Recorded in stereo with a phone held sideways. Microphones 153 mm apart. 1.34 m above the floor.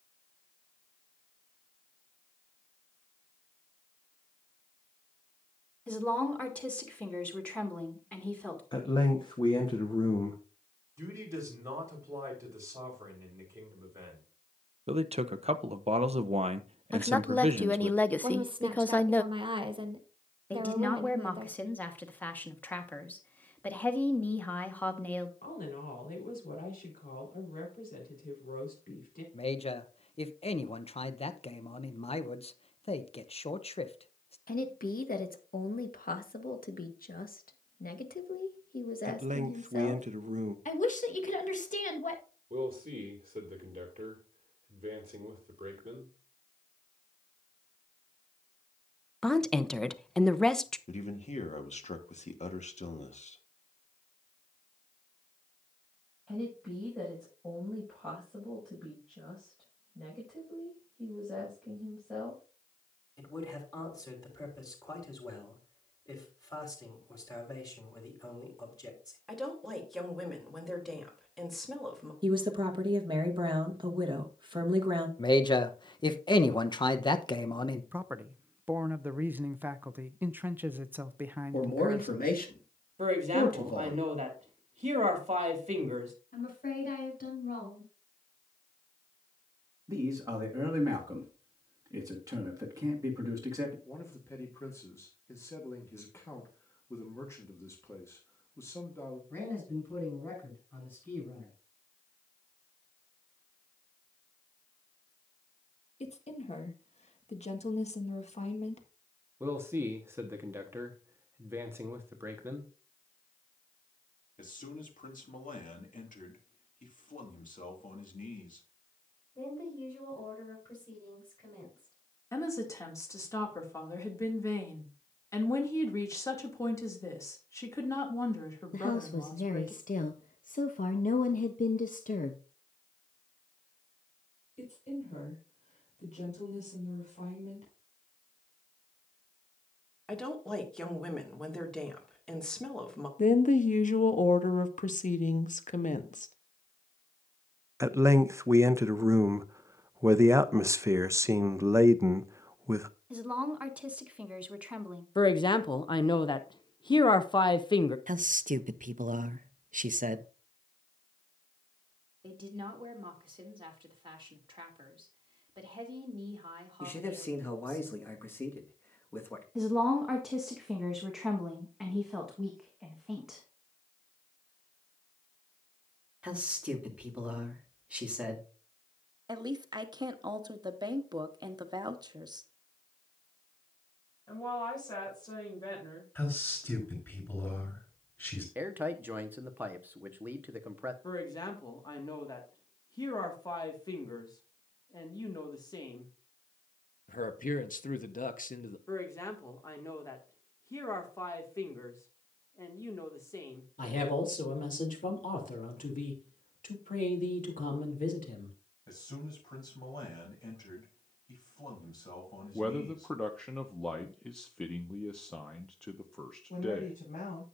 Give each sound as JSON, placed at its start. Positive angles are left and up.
{"t": 5.9, "sound": "a woman speaking", "side_deg": 10, "distance_m": 2.0}
{"t": 8.7, "sound": "a man speaking", "side_deg": 35, "distance_m": 1.0}
{"t": 11.0, "sound": "a man speaking", "side_deg": -20, "distance_m": 4.5}
{"t": 14.9, "sound": "a man speaking", "side_deg": -45, "distance_m": 0.7}
{"t": 16.9, "sound": "a woman speaking", "side_deg": 10, "distance_m": 0.5}
{"t": 18.2, "sound": "a woman speaking", "side_deg": -35, "distance_m": 1.2}
{"t": 20.5, "sound": "a woman speaking", "side_deg": 10, "distance_m": 1.4}
{"t": 25.4, "sound": "a woman speaking", "side_deg": 80, "distance_m": 4.0}
{"t": 29.3, "sound": "a man speaking", "side_deg": 45, "distance_m": 0.7}
{"t": 34.5, "sound": "a woman speaking", "side_deg": 90, "distance_m": 1.2}
{"t": 39.0, "sound": "a man speaking", "side_deg": -55, "distance_m": 0.8}
{"t": 40.6, "sound": "a woman speaking", "side_deg": 60, "distance_m": 1.5}
{"t": 42.5, "sound": "a man speaking", "side_deg": -45, "distance_m": 2.0}
{"t": 49.2, "sound": "a woman speaking", "side_deg": 5, "distance_m": 0.7}
{"t": 50.9, "sound": "a man speaking", "side_deg": 55, "distance_m": 1.3}
{"t": 56.3, "sound": "a woman speaking", "side_deg": 5, "distance_m": 6.0}
{"t": 63.2, "sound": "a man speaking", "side_deg": 25, "distance_m": 3.5}
{"t": 69.3, "sound": "a woman speaking", "side_deg": 0, "distance_m": 3.0}
{"t": 72.2, "sound": "a woman speaking", "side_deg": -35, "distance_m": 1.4}
{"t": 75.2, "sound": "a man speaking", "side_deg": 30, "distance_m": 0.8}
{"t": 77.9, "sound": "a man speaking", "side_deg": -15, "distance_m": 0.5}
{"t": 81.5, "sound": "a man speaking", "side_deg": 85, "distance_m": 1.9}
{"t": 83.0, "sound": "a man speaking", "side_deg": -50, "distance_m": 2.5}
{"t": 86.3, "sound": "a woman speaking", "side_deg": 85, "distance_m": 6.5}
{"t": 89.9, "sound": "a man speaking", "side_deg": -25, "distance_m": 1.8}
{"t": 93.8, "sound": "a man speaking", "side_deg": 20, "distance_m": 1.6}
{"t": 99.3, "sound": "a man speaking", "side_deg": 15, "distance_m": 7.5}
{"t": 106.0, "sound": "a woman speaking", "side_deg": 50, "distance_m": 1.5}
{"t": 109.4, "sound": "a man speaking", "side_deg": -15, "distance_m": 1.1}
{"t": 114.4, "sound": "a man speaking", "side_deg": 65, "distance_m": 2.5}
{"t": 119.3, "sound": "a woman speaking", "side_deg": 30, "distance_m": 7.5}
{"t": 122.3, "sound": "a woman speaking", "side_deg": 20, "distance_m": 2.5}
{"t": 128.7, "sound": "a woman speaking", "side_deg": 65, "distance_m": 0.7}
{"t": 134.6, "sound": "a woman speaking", "side_deg": 55, "distance_m": 5.5}
{"t": 140.1, "sound": "a woman speaking", "side_deg": 5, "distance_m": 2.0}
{"t": 143.2, "sound": "a woman speaking", "side_deg": 60, "distance_m": 0.9}
{"t": 147.8, "sound": "a man speaking", "side_deg": -20, "distance_m": 0.6}
{"t": 153.1, "sound": "a woman speaking", "side_deg": -10, "distance_m": 1.2}
{"t": 155.2, "sound": "a man speaking", "side_deg": 30, "distance_m": 0.5}
{"t": 158.1, "sound": "a man speaking", "side_deg": -65, "distance_m": 0.6}
{"t": 162.2, "sound": "a woman speaking", "side_deg": -35, "distance_m": 2.5}
{"t": 166.8, "sound": "a man speaking", "side_deg": 15, "distance_m": 1.6}
{"t": 169.6, "sound": "a woman speaking", "side_deg": 0, "distance_m": 1.4}
{"t": 176.2, "sound": "a man speaking", "side_deg": -10, "distance_m": 2.0}
{"t": 179.3, "sound": "a woman speaking", "side_deg": -30, "distance_m": 1.0}
{"t": 184.3, "sound": "a woman speaking", "side_deg": 30, "distance_m": 7.0}
{"t": 186.2, "sound": "a man speaking", "side_deg": 15, "distance_m": 4.0}
{"t": 188.6, "sound": "a man speaking", "side_deg": -10, "distance_m": 1.1}
{"t": 191.0, "sound": "a man speaking", "side_deg": 30, "distance_m": 1.8}
{"t": 197.1, "sound": "a man speaking", "side_deg": 70, "distance_m": 1.0}
{"t": 198.9, "sound": "a man speaking", "side_deg": 20, "distance_m": 2.0}
{"t": 203.8, "sound": "a man speaking", "side_deg": 65, "distance_m": 3.0}
{"t": 208.9, "sound": "a man speaking", "side_deg": 30, "distance_m": 7.0}
{"t": 212.5, "sound": "a man speaking", "side_deg": 5, "distance_m": 0.7}
{"t": 216.5, "sound": "a woman speaking", "side_deg": 80, "distance_m": 4.0}